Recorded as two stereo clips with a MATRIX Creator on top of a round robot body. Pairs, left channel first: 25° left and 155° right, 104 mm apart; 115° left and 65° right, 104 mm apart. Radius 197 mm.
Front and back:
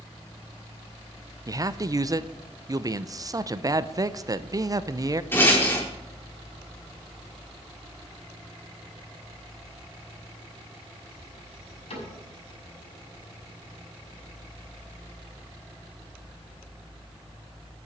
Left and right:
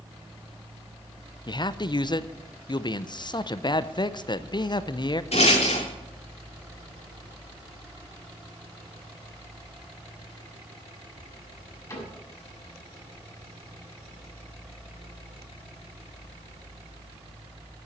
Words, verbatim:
You have to use it. You'll be in such a bad fix that being up in the air...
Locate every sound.
1.5 s a man speaking: 150° left, 0.9 m
5.3 s a rattle: 90° left, 0.6 m
11.9 s a cupboard door: 50° left, 6.5 m